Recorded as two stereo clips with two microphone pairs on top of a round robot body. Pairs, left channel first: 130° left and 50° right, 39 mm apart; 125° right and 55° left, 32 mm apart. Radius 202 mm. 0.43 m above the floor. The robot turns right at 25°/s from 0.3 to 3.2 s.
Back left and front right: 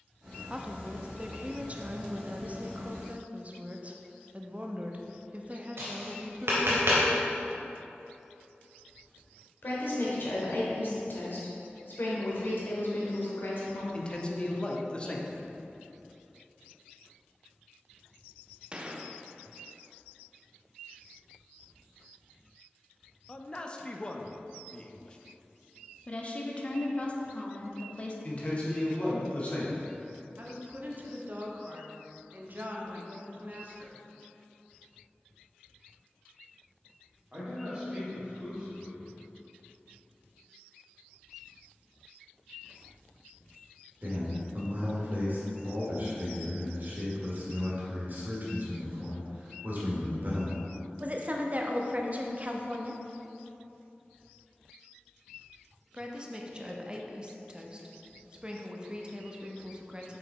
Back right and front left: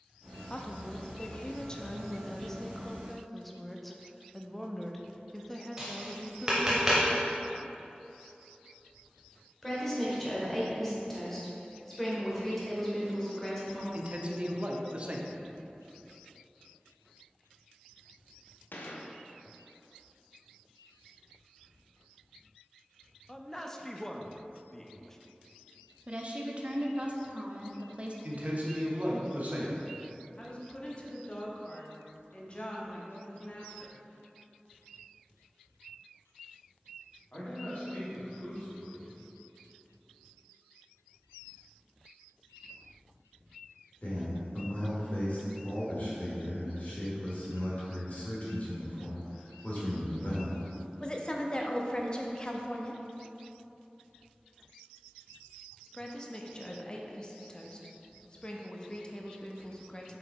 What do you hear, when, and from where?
0.5 s a woman speaking: 105° right, 0.8 m; by 6.8 s 35° right, 0.8 m
5.8 s tapping: 20° right, 0.5 m
9.6 s a woman speaking: 150° left, 2 m
13.9 s a man speaking: 85° left, 1.0 m
18.7 s a gunshot: 115° right, 0.5 m
23.3 s a man speaking: 160° left, 0.8 m
26.1 s a woman speaking: 90° left, 1.0 m
28.2 s a man speaking: 85° left, 1.7 m
30.4 s a woman speaking: 75° right, 1.2 m
37.3 s a man speaking: 110° right, 1.9 m
44.0 s a man speaking: 90° right, 1.9 m
51.0 s a woman speaking: 80° right, 0.9 m
55.9 s a woman speaking: 95° right, 0.9 m